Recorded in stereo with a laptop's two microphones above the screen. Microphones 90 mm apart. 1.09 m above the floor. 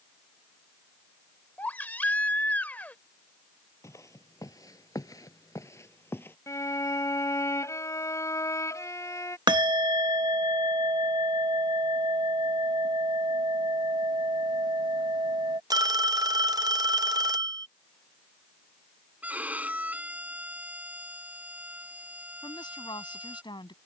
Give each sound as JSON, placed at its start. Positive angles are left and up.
{"t": 1.6, "sound": "a baby crying", "side_deg": 20}
{"t": 3.8, "sound": "footsteps", "side_deg": 35}
{"t": 6.5, "sound": "a violin", "side_deg": 35}
{"t": 9.5, "sound": "a bell", "side_deg": -55}
{"t": 15.7, "sound": "a phone ringing", "side_deg": -45}
{"t": 19.2, "sound": "a violin", "side_deg": -15}
{"t": 22.4, "sound": "a woman speaking", "side_deg": 55}